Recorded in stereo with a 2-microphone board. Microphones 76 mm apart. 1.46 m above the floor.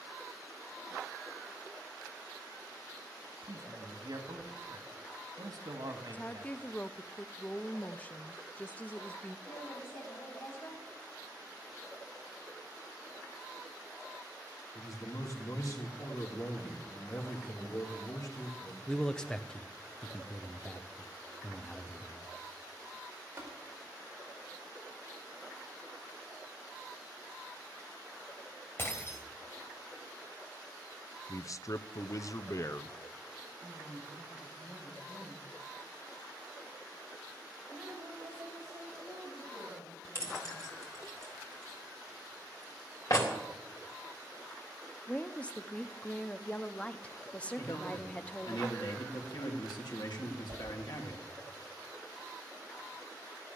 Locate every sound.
3.4 s a man speaking: 65° right (ahead or behind), 1.8 m
6.1 s a woman speaking: 20° left (ahead or behind), 0.5 m
9.5 s a woman speaking: 25° left (ahead or behind), 4 m
14.8 s a man speaking: 50° left (ahead or behind), 3 m
18.9 s a man speaking: 10° left (ahead or behind), 1.0 m
23.4 s tapping: 30° right (ahead or behind), 5 m
28.8 s breaking glass: 30° left (ahead or behind), 3 m
31.3 s a man speaking: 45° left (ahead or behind), 0.6 m
33.6 s a woman speaking: 15° right (ahead or behind), 6.5 m
37.7 s a woman speaking: 45° right (ahead or behind), 9 m
40.1 s keys jangling: 45° left (ahead or behind), 4 m
45.1 s a woman speaking: 15° left (ahead or behind), 0.8 m
47.6 s a man speaking: 70° left (ahead or behind), 2.5 m
50.5 s a whoosh: 75° right (ahead or behind), 9.5 m